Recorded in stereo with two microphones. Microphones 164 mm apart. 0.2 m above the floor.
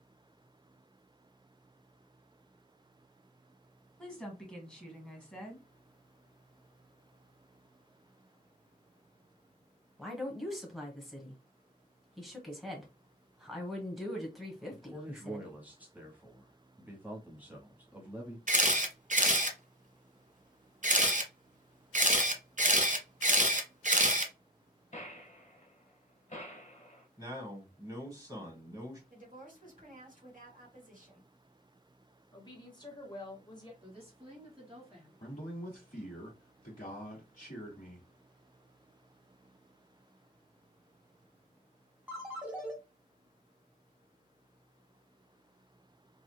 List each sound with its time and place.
4.0 s a woman speaking: 5° left (ahead or behind), 1.4 m
10.0 s a woman speaking: centre (ahead or behind), 1.3 m
14.7 s a man speaking: 10° right (ahead or behind), 1.0 m
18.5 s a camera shutter: 50° right (ahead or behind), 0.6 m
24.9 s a gunshot: 45° left (ahead or behind), 0.9 m
27.2 s a man speaking: 20° right (ahead or behind), 1.5 m
29.1 s a woman speaking: 50° right (ahead or behind), 2.0 m
32.3 s a woman speaking: 25° left (ahead or behind), 1.3 m
33.8 s a woman speaking: 35° right (ahead or behind), 1.7 m
35.2 s a man speaking: 45° left (ahead or behind), 1.3 m
42.1 s a ringtone: 10° right (ahead or behind), 1.1 m